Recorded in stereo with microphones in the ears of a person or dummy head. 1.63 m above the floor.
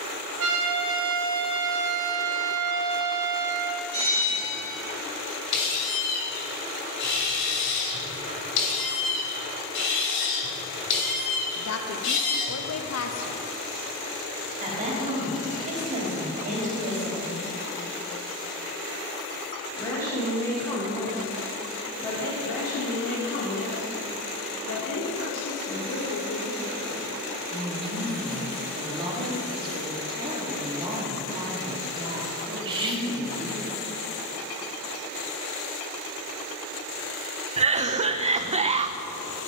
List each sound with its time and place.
0.4 s a trumpet: 60° right (ahead or behind), 1.4 m
3.9 s a bell: 25° right (ahead or behind), 3.5 m
5.5 s a squeak: 70° left (ahead or behind), 4 m
11.6 s a woman speaking: 85° left, 0.8 m
14.6 s a woman speaking: 40° right (ahead or behind), 3.5 m
19.8 s a woman speaking: 20° left (ahead or behind), 3 m
22.4 s a woman speaking: 80° left, 3 m
27.5 s a woman speaking: 35° right (ahead or behind), 3.5 m
32.6 s cutlery clinking: 30° right (ahead or behind), 2 m
37.6 s a cough: 25° right (ahead or behind), 0.7 m